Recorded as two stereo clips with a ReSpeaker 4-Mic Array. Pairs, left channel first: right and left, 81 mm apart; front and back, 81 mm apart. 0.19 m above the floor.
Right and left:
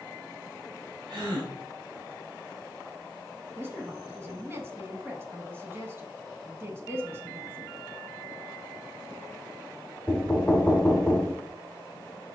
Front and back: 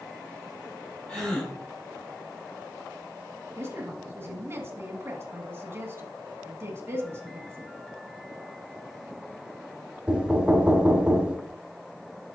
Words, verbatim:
Mister Holland was immensely impressed by this suggestion of Dick's business capacity.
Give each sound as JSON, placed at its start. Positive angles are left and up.
{"t": 1.1, "sound": "a gasp", "azimuth_deg": 70, "distance_m": 3.0}
{"t": 3.6, "sound": "a woman speaking", "azimuth_deg": 135, "distance_m": 1.4}
{"t": 10.1, "sound": "knocking", "azimuth_deg": -135, "distance_m": 0.9}